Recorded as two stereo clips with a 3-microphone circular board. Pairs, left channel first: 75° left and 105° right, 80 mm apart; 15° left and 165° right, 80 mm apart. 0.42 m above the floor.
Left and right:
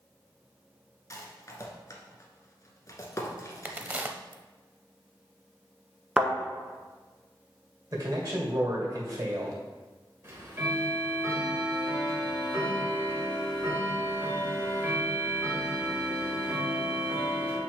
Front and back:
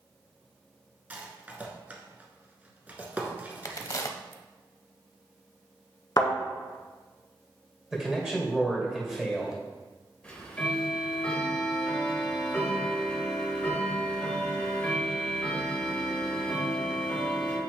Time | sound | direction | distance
1.1 | a rattle | 125° left | 1.0 m
3.6 | a crack | 35° right | 0.5 m
6.2 | a thud | 25° right | 1.0 m
7.9 | a man speaking | 85° right | 1.9 m
10.2 | ticking | 55° right | 1.5 m